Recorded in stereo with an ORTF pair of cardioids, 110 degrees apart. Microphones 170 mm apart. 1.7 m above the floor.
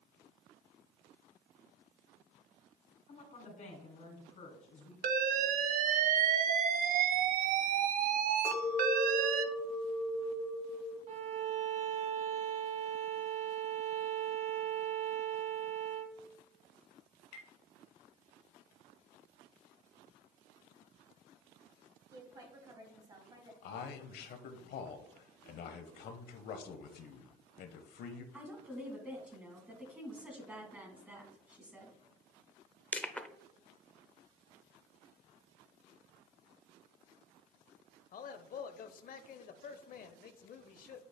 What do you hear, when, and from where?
3.1 s a woman speaking: 45° left, 3.5 m
5.0 s an alarm: 55° right, 0.6 m
8.4 s a clink: 30° left, 1.9 m
11.1 s a violin: 45° right, 0.7 m
17.3 s tapping: 60° left, 1.5 m
22.1 s a woman speaking: 25° right, 2.5 m
23.6 s a man speaking: 70° left, 0.9 m
28.3 s a woman speaking: 10° right, 2 m
32.9 s crushing: 5° left, 0.5 m
38.1 s a man speaking: 55° left, 0.8 m